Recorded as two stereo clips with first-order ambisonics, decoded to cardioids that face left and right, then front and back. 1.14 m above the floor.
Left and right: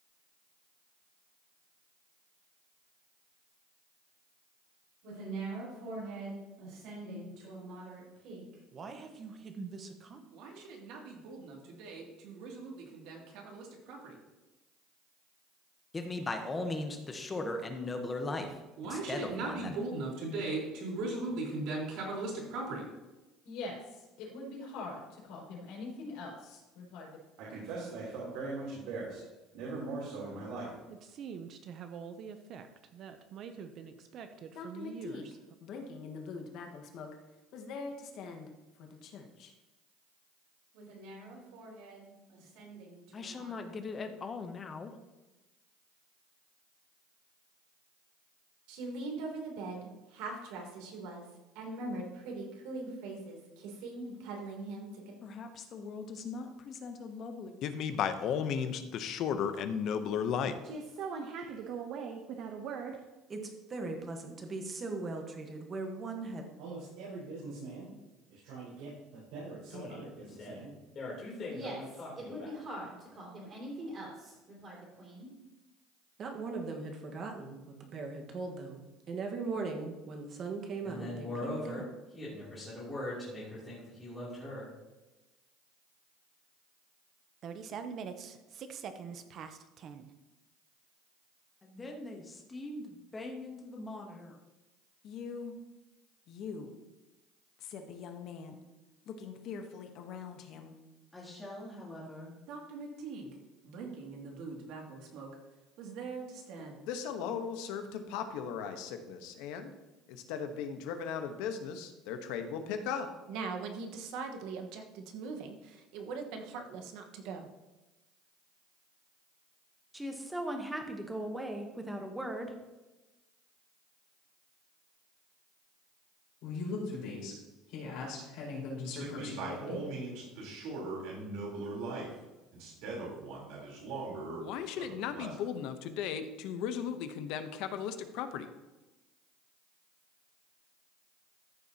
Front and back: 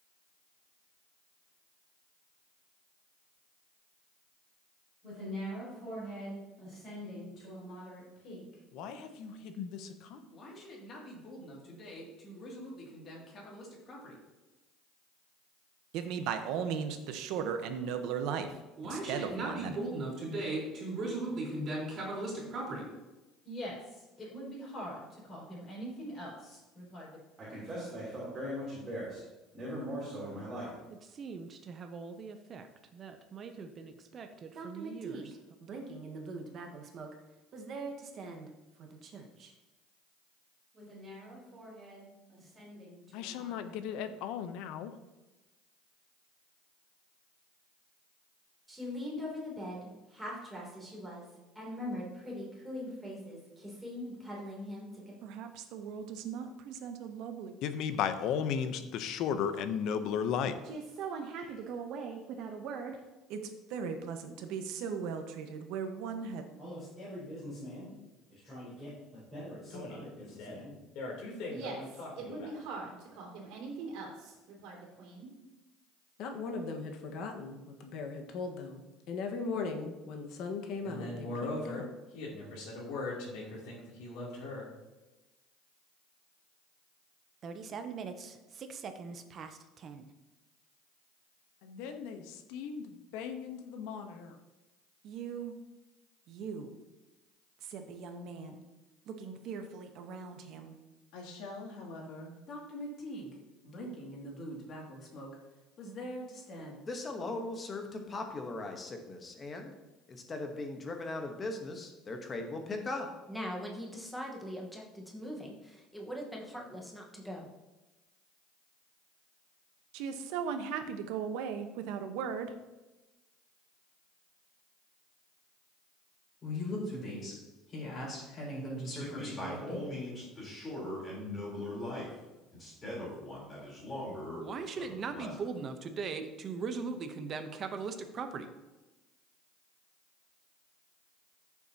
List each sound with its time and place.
5.0 s a woman speaking: 70° right, 5.5 m; by 8.6 s 40° right, 3.5 m
8.7 s a man speaking: 25° right, 1.0 m
10.3 s a man speaking: 60° right, 2.5 m
15.9 s a man speaking: 165° left, 1.0 m
18.8 s a man speaking: 120° right, 4 m
23.4 s a woman speaking: 70° left, 5 m
27.4 s a man speaking: 105° right, 3.5 m
30.9 s a woman speaking: 125° right, 0.6 m
34.5 s a woman speaking: 130° left, 1.4 m
40.7 s a woman speaking: 100° right, 4.5 m
43.1 s a woman speaking: 20° left, 0.7 m
48.7 s a woman speaking: 95° right, 3 m
55.2 s a woman speaking: 145° left, 1.0 m
57.6 s a man speaking: 45° left, 0.7 m
60.6 s a woman speaking: 135° right, 0.8 m
63.3 s a woman speaking: 160° right, 1.2 m
66.6 s a man speaking: 85° right, 5.5 m
69.7 s a man speaking: 30° left, 3 m
71.5 s a woman speaking: 155° right, 2.5 m
76.2 s a woman speaking: 35° right, 1.3 m
80.8 s a man speaking: 10° left, 3 m
87.4 s a woman speaking: 130° right, 0.7 m
91.6 s a woman speaking: 15° left, 1.0 m
95.0 s a woman speaking: 135° left, 1.1 m
101.1 s a woman speaking: 10° left, 3 m
102.5 s a woman speaking: 60° right, 2.5 m
106.9 s a man speaking: 70° left, 1.1 m
113.3 s a woman speaking: 90° right, 1.2 m
119.9 s a woman speaking: 175° right, 1.0 m
126.4 s a woman speaking: 65° left, 4.5 m
129.0 s a man speaking: 70° right, 3.5 m
134.4 s a man speaking: 120° left, 0.8 m